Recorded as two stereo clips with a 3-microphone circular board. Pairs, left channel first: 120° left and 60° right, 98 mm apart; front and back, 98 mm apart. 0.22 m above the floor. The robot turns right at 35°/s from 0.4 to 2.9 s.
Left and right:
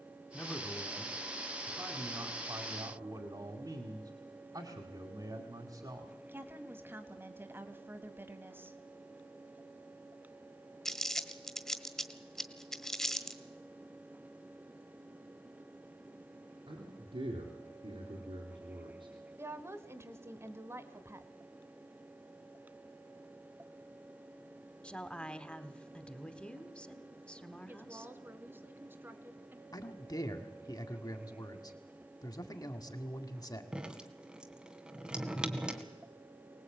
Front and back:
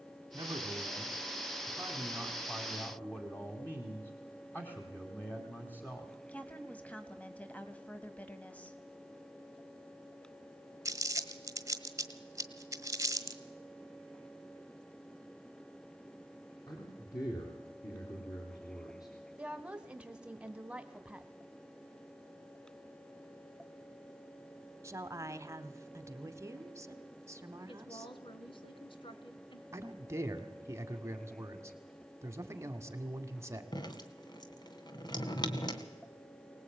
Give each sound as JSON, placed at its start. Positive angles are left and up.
{"t": 0.3, "sound": "a man speaking", "azimuth_deg": -150, "distance_m": 2.0}
{"t": 6.3, "sound": "a woman speaking", "azimuth_deg": -50, "distance_m": 1.4}
{"t": 10.8, "sound": "crumpling", "azimuth_deg": -160, "distance_m": 1.5}
{"t": 16.7, "sound": "a man speaking", "azimuth_deg": -45, "distance_m": 4.0}
{"t": 19.4, "sound": "a woman speaking", "azimuth_deg": -105, "distance_m": 1.4}
{"t": 24.8, "sound": "a woman speaking", "azimuth_deg": -170, "distance_m": 1.3}
{"t": 27.7, "sound": "a woman speaking", "azimuth_deg": 5, "distance_m": 1.8}
{"t": 29.7, "sound": "a man speaking", "azimuth_deg": 135, "distance_m": 1.9}
{"t": 33.7, "sound": "dripping", "azimuth_deg": 20, "distance_m": 1.7}